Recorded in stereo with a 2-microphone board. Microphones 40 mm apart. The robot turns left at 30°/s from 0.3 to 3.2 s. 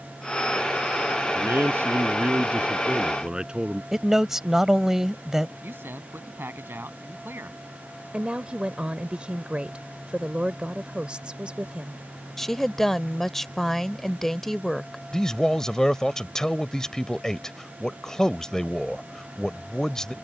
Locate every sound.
1.4 s a man speaking: 100° right; by 3.8 s 155° right
3.9 s a man speaking: 10° right (ahead or behind)
5.6 s a man speaking: 70° right (ahead or behind)
8.1 s a woman speaking: 25° right (ahead or behind)
12.4 s a woman speaking: 10° left (ahead or behind)
15.1 s a man speaking: 15° left (ahead or behind)